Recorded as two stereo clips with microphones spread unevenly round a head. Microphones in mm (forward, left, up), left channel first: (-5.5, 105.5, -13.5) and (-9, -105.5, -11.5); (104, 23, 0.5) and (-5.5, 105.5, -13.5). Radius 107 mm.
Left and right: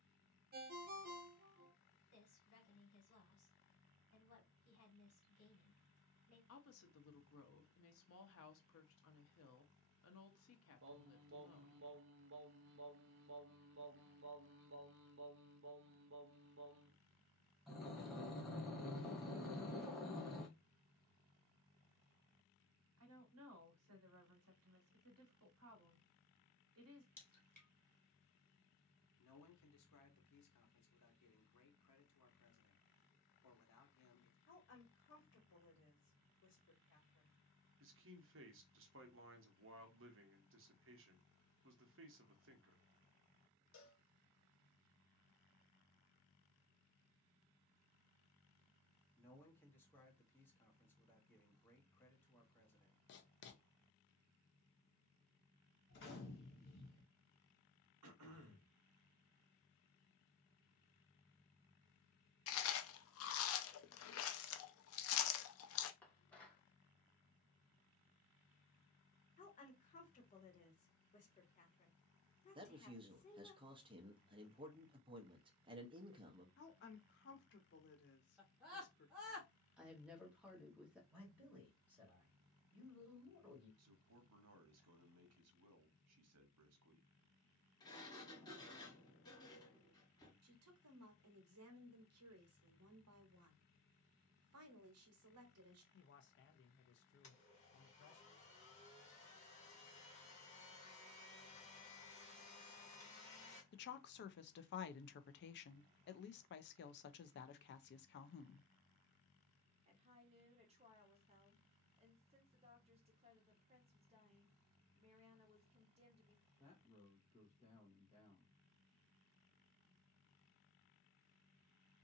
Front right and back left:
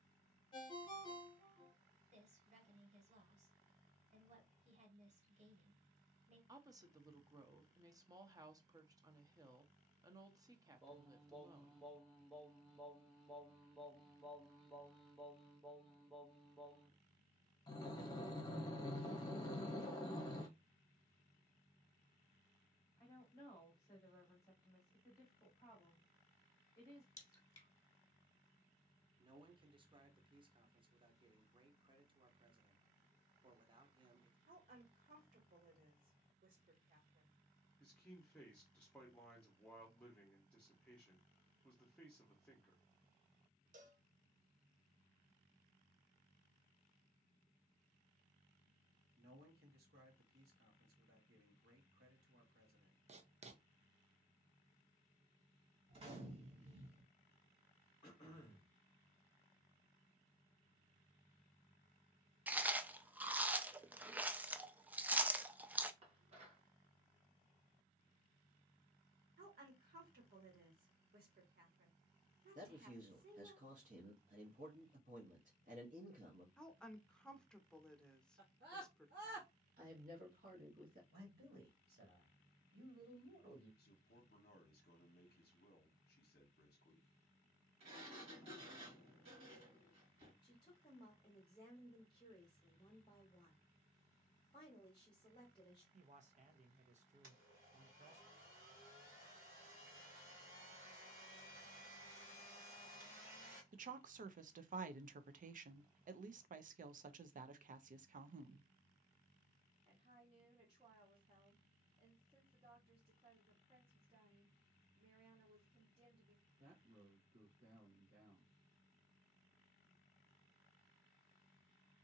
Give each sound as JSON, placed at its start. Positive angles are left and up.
{"t": 0.5, "sound": "a ringtone", "azimuth_deg": -75, "distance_m": 0.7}
{"t": 2.1, "sound": "a woman speaking", "azimuth_deg": 105, "distance_m": 1.7}
{"t": 6.5, "sound": "a woman speaking", "azimuth_deg": 75, "distance_m": 0.8}
{"t": 10.8, "sound": "singing", "azimuth_deg": -125, "distance_m": 0.6}
{"t": 17.7, "sound": "breathing", "azimuth_deg": -5, "distance_m": 0.9}
{"t": 23.0, "sound": "a woman speaking", "azimuth_deg": -115, "distance_m": 1.2}
{"t": 27.2, "sound": "a crack", "azimuth_deg": 10, "distance_m": 1.3}
{"t": 29.2, "sound": "a man speaking", "azimuth_deg": 90, "distance_m": 1.0}
{"t": 34.5, "sound": "a woman speaking", "azimuth_deg": 115, "distance_m": 1.5}
{"t": 37.8, "sound": "a man speaking", "azimuth_deg": -120, "distance_m": 0.9}
{"t": 43.7, "sound": "a cowbell", "azimuth_deg": 125, "distance_m": 1.0}
{"t": 49.2, "sound": "a man speaking", "azimuth_deg": 170, "distance_m": 1.1}
{"t": 53.1, "sound": "writing", "azimuth_deg": 110, "distance_m": 0.7}
{"t": 55.9, "sound": "a gunshot", "azimuth_deg": 105, "distance_m": 2.0}
{"t": 58.0, "sound": "throat clearing", "azimuth_deg": -100, "distance_m": 0.8}
{"t": 62.5, "sound": "chewing", "azimuth_deg": 65, "distance_m": 0.5}
{"t": 66.0, "sound": "dishes clattering", "azimuth_deg": 170, "distance_m": 1.0}
{"t": 69.4, "sound": "a woman speaking", "azimuth_deg": 145, "distance_m": 1.3}
{"t": 72.5, "sound": "a man speaking", "azimuth_deg": -160, "distance_m": 0.7}
{"t": 76.6, "sound": "a woman speaking", "azimuth_deg": 50, "distance_m": 0.9}
{"t": 78.4, "sound": "a scream", "azimuth_deg": 180, "distance_m": 1.0}
{"t": 79.8, "sound": "a woman speaking", "azimuth_deg": -175, "distance_m": 1.2}
{"t": 81.1, "sound": "a man speaking", "azimuth_deg": -175, "distance_m": 1.6}
{"t": 83.8, "sound": "a man speaking", "azimuth_deg": -75, "distance_m": 0.8}
{"t": 87.8, "sound": "a sliding door", "azimuth_deg": 150, "distance_m": 1.6}
{"t": 90.4, "sound": "a woman speaking", "azimuth_deg": -105, "distance_m": 1.0}
{"t": 95.9, "sound": "a man speaking", "azimuth_deg": 115, "distance_m": 0.7}
{"t": 97.2, "sound": "a blender", "azimuth_deg": 145, "distance_m": 1.4}
{"t": 103.7, "sound": "a woman speaking", "azimuth_deg": 120, "distance_m": 0.5}
{"t": 109.8, "sound": "a woman speaking", "azimuth_deg": -150, "distance_m": 1.0}
{"t": 116.6, "sound": "a man speaking", "azimuth_deg": 165, "distance_m": 1.0}